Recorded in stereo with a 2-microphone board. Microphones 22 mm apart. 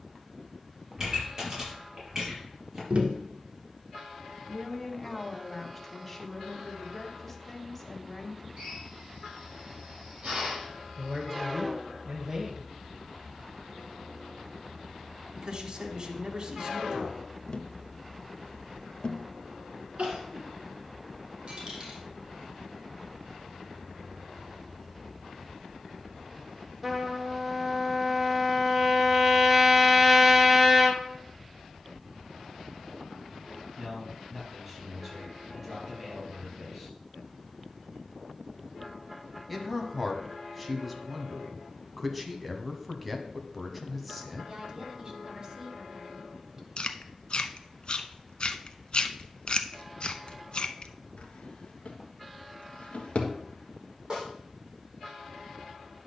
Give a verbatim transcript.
Nearly an hour elapsed when she remembered the breakfast things and rang for The word to weep in vain. Because she said we should never cease from the trouble. No, nothing, she answered, and dropped the mail over her face. In her heart, she was wondering, could she ever forget what Bertram had said? The idea that he should never see her again.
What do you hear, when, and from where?
1.0 s a pop: 20° right (ahead or behind), 5 m
2.9 s tapping: 65° right (ahead or behind), 1.5 m
4.5 s a woman speaking: 5° left (ahead or behind), 1.5 m
8.6 s a drill: 35° right (ahead or behind), 5.5 m
11.0 s a man speaking: 25° right (ahead or behind), 1.1 m
15.4 s a man speaking: 40° right (ahead or behind), 1.4 m
17.5 s tapping: 35° left (ahead or behind), 0.5 m
20.0 s crying: 60° right (ahead or behind), 3 m
21.5 s a dropped coin: 40° right (ahead or behind), 3.5 m
26.8 s a trumpet: 15° right (ahead or behind), 1.5 m
33.8 s a man speaking: 5° right (ahead or behind), 5 m
39.5 s a man speaking: centre (ahead or behind), 1.3 m
44.5 s a woman speaking: 35° right (ahead or behind), 1.8 m
46.8 s chewing: 40° left (ahead or behind), 0.7 m
51.2 s a drawer: 65° left (ahead or behind), 1.6 m
54.1 s a snare drum: 35° right (ahead or behind), 5.5 m